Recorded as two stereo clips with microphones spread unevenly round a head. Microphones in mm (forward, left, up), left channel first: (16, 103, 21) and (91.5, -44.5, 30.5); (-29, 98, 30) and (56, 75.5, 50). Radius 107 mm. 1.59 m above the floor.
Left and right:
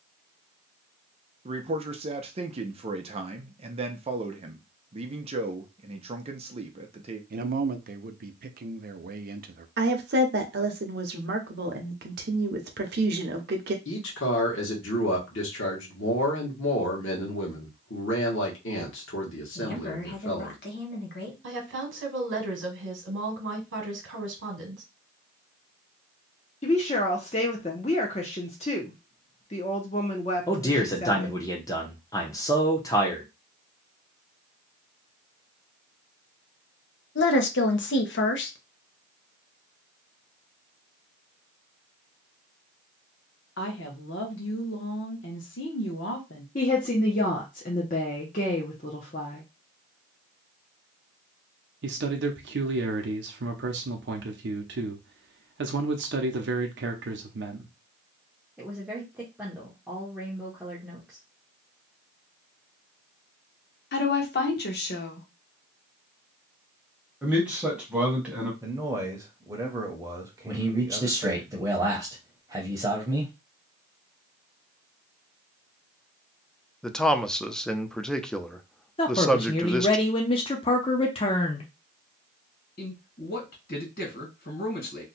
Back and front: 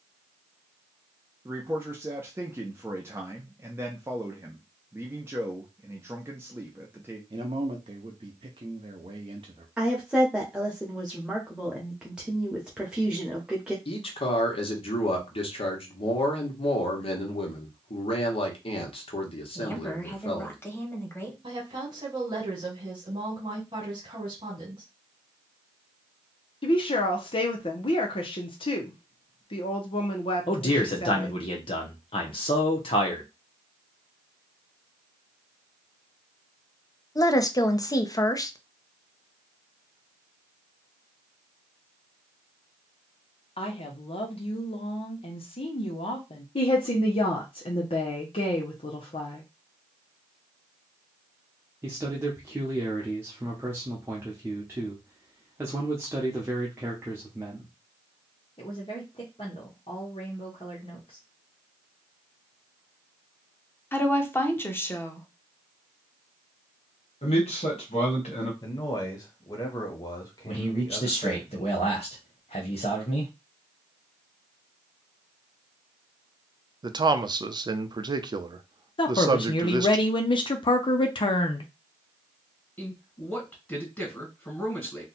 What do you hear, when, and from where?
1.4 s a man speaking: 50° right, 0.5 m
7.3 s a man speaking: 45° right, 0.5 m
9.8 s a woman speaking: 100° right, 0.7 m
13.8 s a man speaking: 145° left, 1.1 m
19.6 s a woman speaking: 95° left, 1.5 m
21.4 s a woman speaking: 75° right, 1.0 m
26.6 s a woman speaking: 165° left, 0.6 m
30.5 s a man speaking: 175° right, 0.6 m
37.1 s a woman speaking: 110° left, 0.7 m
43.6 s a woman speaking: 150° left, 1.0 m
46.5 s a woman speaking: 160° left, 0.7 m
51.8 s a man speaking: 90° right, 0.6 m
58.6 s a woman speaking: 140° right, 0.6 m
63.9 s a woman speaking: 95° left, 1.1 m
67.2 s a man speaking: 145° right, 0.9 m
68.6 s a man speaking: 140° right, 0.7 m
70.5 s a man speaking: 135° right, 0.8 m
76.8 s a man speaking: 30° left, 0.7 m
79.0 s a man speaking: 175° left, 0.5 m
82.8 s a man speaking: 95° left, 1.7 m